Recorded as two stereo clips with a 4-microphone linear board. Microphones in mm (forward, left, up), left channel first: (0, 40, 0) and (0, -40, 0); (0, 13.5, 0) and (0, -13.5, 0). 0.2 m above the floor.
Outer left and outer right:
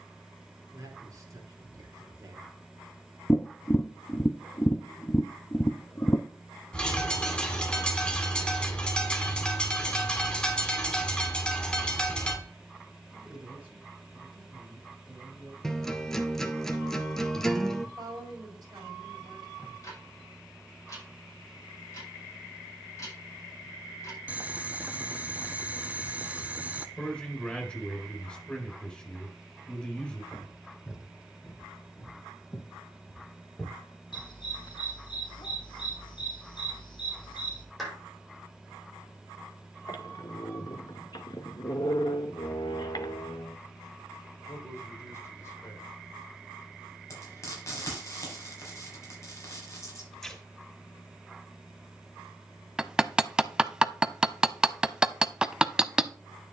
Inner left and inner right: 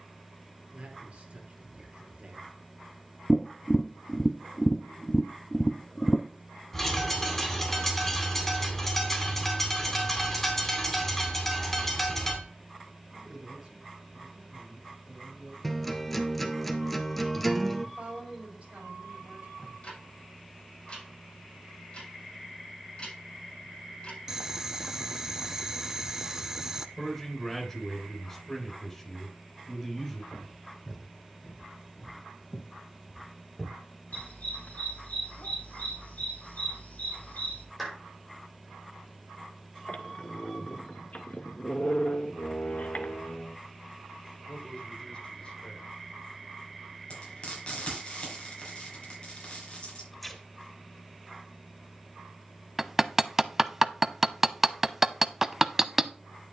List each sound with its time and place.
0.7 s a man speaking: 45° right (ahead or behind), 4 m
3.3 s tapping: 30° left (ahead or behind), 0.6 m
6.7 s a bird: 15° left (ahead or behind), 2 m
13.1 s a man speaking: 20° right (ahead or behind), 5 m
15.6 s a guitar: 5° left (ahead or behind), 1.0 m
18.0 s a woman speaking: 50° right (ahead or behind), 6.5 m
19.6 s ticking: 40° left (ahead or behind), 7.5 m
24.3 s boiling: 20° right (ahead or behind), 0.6 m
27.0 s a man speaking: 10° left (ahead or behind), 4 m
30.3 s footsteps: 10° left (ahead or behind), 2.5 m; by 33.7 s 30° left (ahead or behind), 5.5 m
34.1 s a dog barking: 75° left (ahead or behind), 3 m
37.8 s a clap: centre (ahead or behind), 7.5 m
39.9 s a squeak: 60° left (ahead or behind), 0.8 m
44.5 s a man speaking: 35° left (ahead or behind), 7 m
47.1 s frying: 40° left (ahead or behind), 6 m
50.1 s tearing paper: 5° left (ahead or behind), 3 m
52.8 s hammering: 10° right (ahead or behind), 0.5 m